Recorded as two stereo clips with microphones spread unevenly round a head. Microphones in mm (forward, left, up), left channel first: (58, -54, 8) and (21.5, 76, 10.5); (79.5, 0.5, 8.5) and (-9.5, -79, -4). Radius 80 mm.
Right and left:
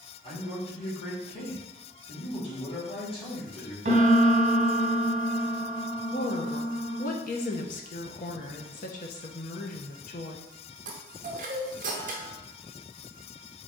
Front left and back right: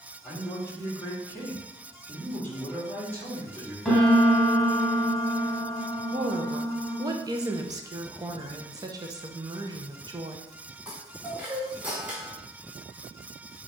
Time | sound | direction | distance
0.2 | a man speaking | 30° right | 2 m
3.9 | a piano | 125° left | 1.2 m
6.1 | a woman speaking | 85° right | 0.7 m
10.8 | a chime | 140° left | 0.7 m